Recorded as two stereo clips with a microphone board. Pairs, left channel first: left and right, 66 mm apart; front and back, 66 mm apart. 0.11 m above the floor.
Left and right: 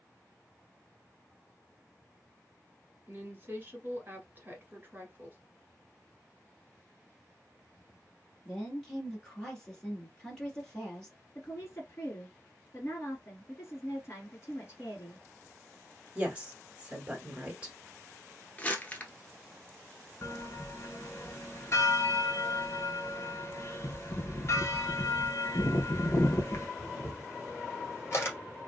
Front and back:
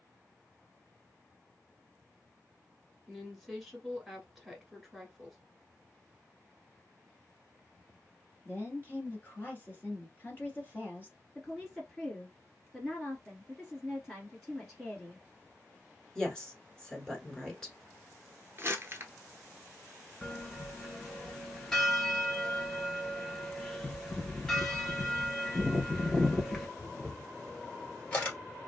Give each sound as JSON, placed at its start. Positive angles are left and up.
{"t": 3.1, "sound": "a woman speaking", "azimuth_deg": -95, "distance_m": 1.2}
{"t": 8.4, "sound": "a woman speaking", "azimuth_deg": 20, "distance_m": 1.7}
{"t": 11.3, "sound": "a woman speaking", "azimuth_deg": 85, "distance_m": 1.9}
{"t": 16.1, "sound": "a woman speaking", "azimuth_deg": -65, "distance_m": 1.4}
{"t": 18.6, "sound": "crumpling", "azimuth_deg": 150, "distance_m": 0.7}
{"t": 20.2, "sound": "a bell", "azimuth_deg": 80, "distance_m": 0.9}
{"t": 26.8, "sound": "a camera shutter", "azimuth_deg": 60, "distance_m": 1.8}